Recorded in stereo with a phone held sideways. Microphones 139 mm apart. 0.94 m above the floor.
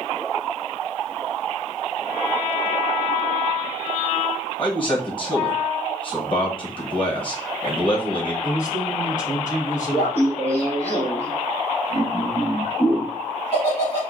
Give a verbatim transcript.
I was at the tiller, so Bob took the glass and leveling it. I was there when I told you was a...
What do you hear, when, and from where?
4.6 s a man speaking: 40° left (ahead or behind), 1.1 m
8.4 s a man speaking: 65° left (ahead or behind), 1.2 m
9.9 s laughter: 45° left (ahead or behind), 1.7 m